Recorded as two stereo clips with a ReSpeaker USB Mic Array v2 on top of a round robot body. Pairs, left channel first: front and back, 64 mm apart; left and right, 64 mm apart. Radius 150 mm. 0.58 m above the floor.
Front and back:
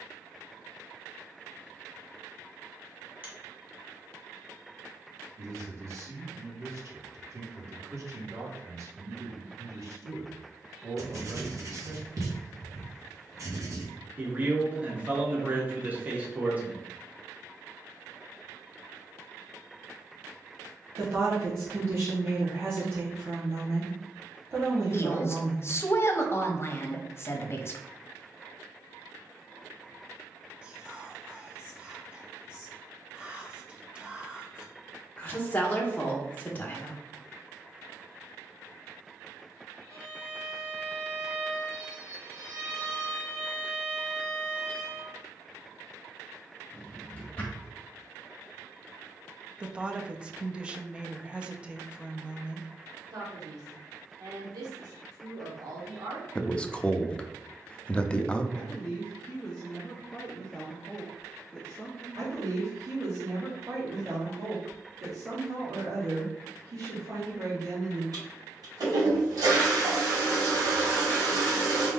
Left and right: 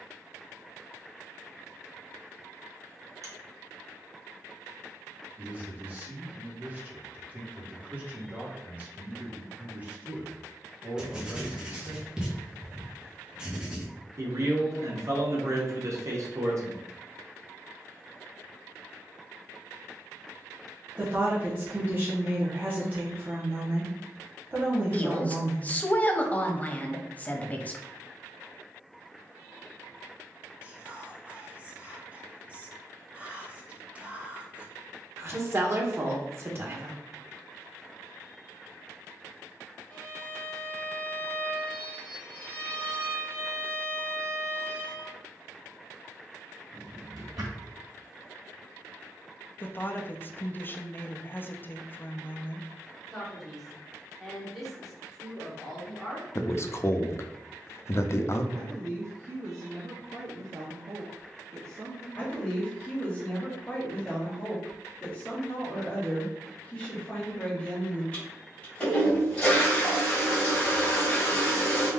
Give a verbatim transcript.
It is a deceit and a mischief to think that the Christian doctrines can either be understood or are rightly accepted. He reeled and fell on the bridge with his face towards me. The thought of its condition made her hesitate for a moment, but only for Eels a moment. Swim on land, said the biggest. It always happens after dark. Got a cellar full, said Diana. The thought of its condition made her hesitate for a moment. Socrates, and this is true of all the art? It was cold, and at the out. I believe he was never quite without a hope that somehow. I believe he was never quite without a hope that somehow or other he should find her again in the.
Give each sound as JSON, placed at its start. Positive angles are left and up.
{"t": 3.2, "sound": "a finger snap", "azimuth_deg": -120, "distance_m": 2.5}
{"t": 5.4, "sound": "a man speaking", "azimuth_deg": -150, "distance_m": 2.0}
{"t": 11.0, "sound": "writing", "azimuth_deg": -165, "distance_m": 1.6}
{"t": 14.2, "sound": "a man speaking", "azimuth_deg": -120, "distance_m": 1.5}
{"t": 21.0, "sound": "a woman speaking", "azimuth_deg": -145, "distance_m": 1.3}
{"t": 24.9, "sound": "a woman speaking", "azimuth_deg": 30, "distance_m": 1.0}
{"t": 30.6, "sound": "whispering", "azimuth_deg": -130, "distance_m": 1.3}
{"t": 35.2, "sound": "a woman speaking", "azimuth_deg": -60, "distance_m": 1.5}
{"t": 39.9, "sound": "a violin", "azimuth_deg": 160, "distance_m": 2.5}
{"t": 46.7, "sound": "a drawer", "azimuth_deg": -70, "distance_m": 1.4}
{"t": 49.6, "sound": "a woman speaking", "azimuth_deg": 115, "distance_m": 0.7}
{"t": 53.1, "sound": "a man speaking", "azimuth_deg": 180, "distance_m": 1.5}
{"t": 56.4, "sound": "a man speaking", "azimuth_deg": 65, "distance_m": 0.7}
{"t": 58.5, "sound": "a woman speaking", "azimuth_deg": -75, "distance_m": 1.1}
{"t": 62.2, "sound": "a woman speaking", "azimuth_deg": 160, "distance_m": 2.0}
{"t": 68.1, "sound": "a toilet flushing", "azimuth_deg": 165, "distance_m": 2.0}